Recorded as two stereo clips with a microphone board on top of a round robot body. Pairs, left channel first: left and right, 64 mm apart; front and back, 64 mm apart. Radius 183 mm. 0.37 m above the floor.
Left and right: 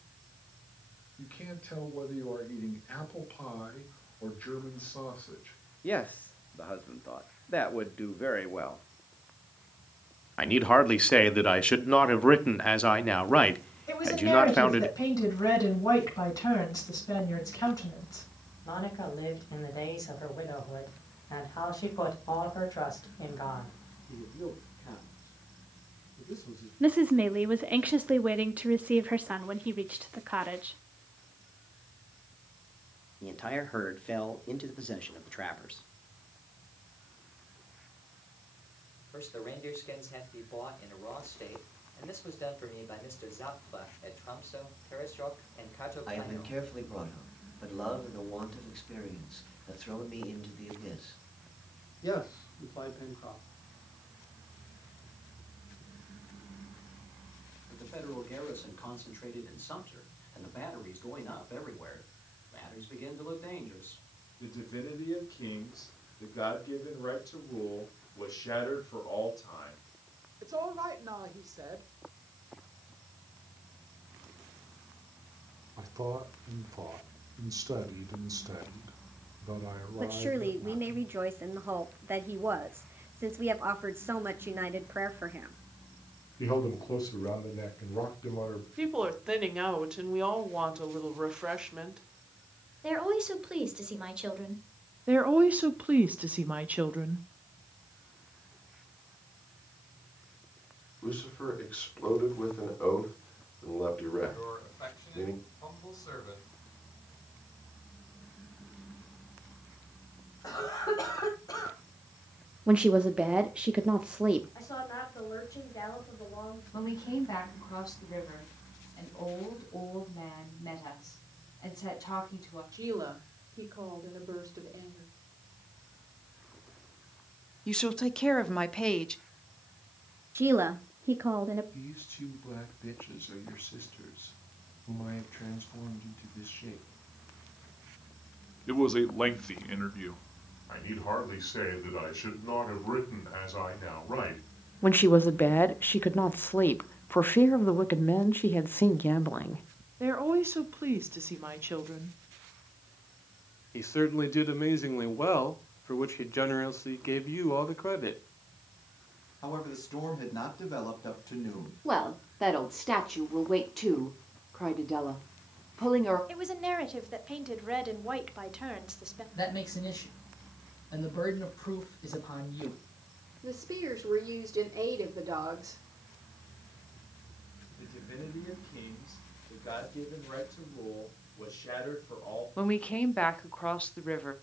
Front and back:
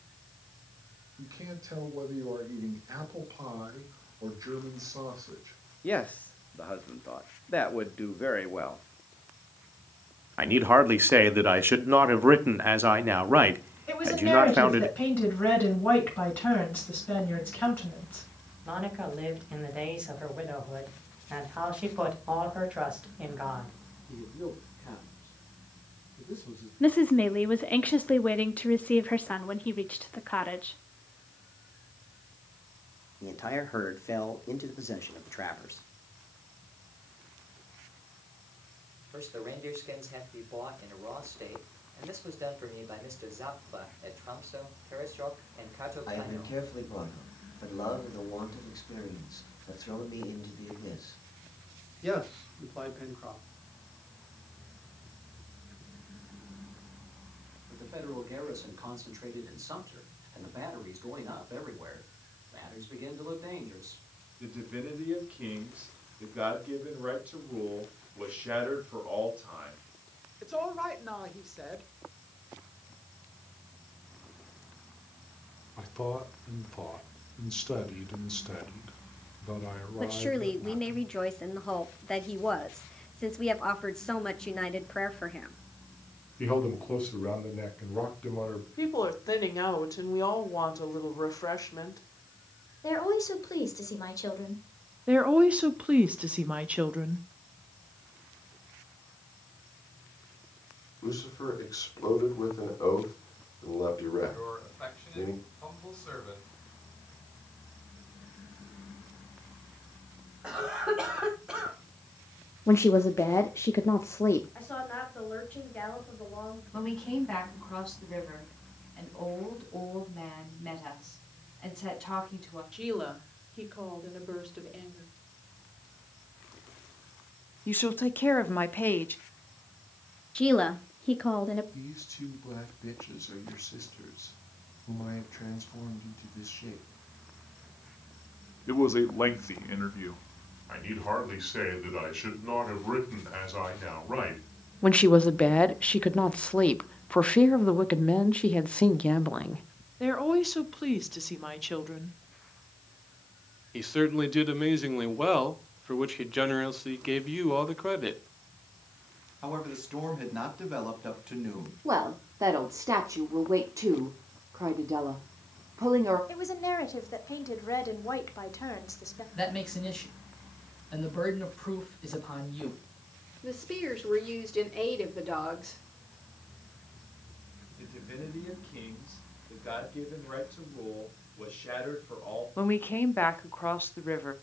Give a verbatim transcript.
You can't tell whether you are eating apple pie or German sausage. Yes, the husband thought, that would do very well. I need hardly say that I should not have written as I now write, it was had you not found it that painted red and white by turns the Spaniard's countenance. Monica lived in the days of her widowhood, and how she put all her trust in God. Missus Maylie was anxiously waiting to receive her son when he reached the cottage. The entire herd fell into the possession of the trappers. First, the reindeer skins had to be bought in a raw state, and this was done for me by Mister Zappa at Tromsø, Karasjok, and Katowice. I have been carefully brought up, but love and a want of experience have thrown me into the abyss. Yes, replied Pencroft. With the federal garrison concentrated in Sumter, and the batteries going up everywhere, matters begin to look dangerous. The divinity of kings, the God-given right to rule, was shattered for all time. It's all right now, he said. I thought and thought and studied and studied, but I arrived. But surely we may rejoice in the hope that he was, since we have offered so much united prayer for him. He held him closer around the neck and rocked him on her. People are thinning out, and we all want a little refreshment. They are always so pleased to see my children. They are always so pleased to see my children. Lucifer exploded with an oath and left erect. Your affectionate, Meaning? humble servant. When she was abed, she could not sleep. I saw not the lurching gallop of the long... When we came back across the river, an old, old man met us and sat talking to us. Sheila, he called in a burst of anger. You shall take care of my page. Sheila, he called in a... These two black bitches are your sisters, whom I have transformed into this shape. It was a lengthy interview. I need hardly say that I should not have written as I now write. When she was abed, she could not sleep, for fear of the wicked men she had seen gambling. They are always so pleased to see my children. He certainly did amazingly well, for which he generously gave you all the credit. However, the storm had not developed up to noon. Well, that old statue will wait too, cried Adela, pulling her... It was a narrative that painted red and white by turns the spectacle. That makes an issue, and the burden of proof is upon you. The spears were used in aid of the dogs. The divinity of kings, the God-given right to rule, was shattered for all. When we came back across the river,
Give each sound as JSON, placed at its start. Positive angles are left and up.
{"t": 1.2, "sound": "a man speaking", "azimuth_deg": 160, "distance_m": 2.5}
{"t": 5.8, "sound": "a man speaking", "azimuth_deg": 45, "distance_m": 0.9}
{"t": 10.4, "sound": "a man speaking", "azimuth_deg": 155, "distance_m": 1.1}
{"t": 13.9, "sound": "a woman speaking", "azimuth_deg": 65, "distance_m": 6.0}
{"t": 18.6, "sound": "a man speaking", "azimuth_deg": 105, "distance_m": 3.0}
{"t": 24.1, "sound": "a man speaking", "azimuth_deg": 55, "distance_m": 4.0}
{"t": 26.8, "sound": "a woman speaking", "azimuth_deg": -45, "distance_m": 0.9}
{"t": 33.2, "sound": "a man speaking", "azimuth_deg": 20, "distance_m": 1.7}
{"t": 39.1, "sound": "a man speaking", "azimuth_deg": 140, "distance_m": 3.5}
{"t": 46.1, "sound": "a man speaking", "azimuth_deg": 10, "distance_m": 3.5}
{"t": 52.0, "sound": "a man speaking", "azimuth_deg": 90, "distance_m": 3.0}
{"t": 57.7, "sound": "a man speaking", "azimuth_deg": 145, "distance_m": 4.5}
{"t": 64.4, "sound": "a man speaking", "azimuth_deg": 110, "distance_m": 4.0}
{"t": 70.4, "sound": "a woman speaking", "azimuth_deg": -95, "distance_m": 1.9}
{"t": 75.8, "sound": "a man speaking", "azimuth_deg": -80, "distance_m": 2.0}
{"t": 80.0, "sound": "a woman speaking", "azimuth_deg": -75, "distance_m": 1.1}
{"t": 86.4, "sound": "a man speaking", "azimuth_deg": 70, "distance_m": 4.0}
{"t": 88.8, "sound": "a woman speaking", "azimuth_deg": -10, "distance_m": 2.0}
{"t": 92.8, "sound": "a woman speaking", "azimuth_deg": -15, "distance_m": 2.0}
{"t": 95.1, "sound": "a woman speaking", "azimuth_deg": -130, "distance_m": 0.9}
{"t": 101.0, "sound": "a man speaking", "azimuth_deg": 25, "distance_m": 5.0}
{"t": 104.3, "sound": "a man speaking", "azimuth_deg": 70, "distance_m": 6.5}
{"t": 110.4, "sound": "a cough", "azimuth_deg": 105, "distance_m": 4.5}
{"t": 112.7, "sound": "a woman speaking", "azimuth_deg": -20, "distance_m": 1.0}
{"t": 114.5, "sound": "a woman speaking", "azimuth_deg": 65, "distance_m": 3.0}
{"t": 116.7, "sound": "a woman speaking", "azimuth_deg": 75, "distance_m": 5.0}
{"t": 122.7, "sound": "a woman speaking", "azimuth_deg": -100, "distance_m": 2.5}
{"t": 127.7, "sound": "a woman speaking", "azimuth_deg": 20, "distance_m": 1.1}
{"t": 130.3, "sound": "a woman speaking", "azimuth_deg": -70, "distance_m": 1.1}
{"t": 131.7, "sound": "a man speaking", "azimuth_deg": 35, "distance_m": 3.0}
{"t": 138.7, "sound": "a man speaking", "azimuth_deg": 15, "distance_m": 1.2}
{"t": 140.7, "sound": "a man speaking", "azimuth_deg": 95, "distance_m": 5.0}
{"t": 144.8, "sound": "a woman speaking", "azimuth_deg": 60, "distance_m": 1.0}
{"t": 150.0, "sound": "a woman speaking", "azimuth_deg": -90, "distance_m": 1.2}
{"t": 153.7, "sound": "a man speaking", "azimuth_deg": 95, "distance_m": 1.2}
{"t": 159.4, "sound": "a man speaking", "azimuth_deg": 105, "distance_m": 4.0}
{"t": 161.8, "sound": "a woman speaking", "azimuth_deg": 175, "distance_m": 1.3}
{"t": 166.3, "sound": "a woman speaking", "azimuth_deg": -15, "distance_m": 1.6}
{"t": 169.3, "sound": "a man speaking", "azimuth_deg": 80, "distance_m": 4.5}
{"t": 173.4, "sound": "a woman speaking", "azimuth_deg": -90, "distance_m": 1.5}
{"t": 177.8, "sound": "a man speaking", "azimuth_deg": 65, "distance_m": 4.5}
{"t": 182.6, "sound": "a woman speaking", "azimuth_deg": 30, "distance_m": 1.1}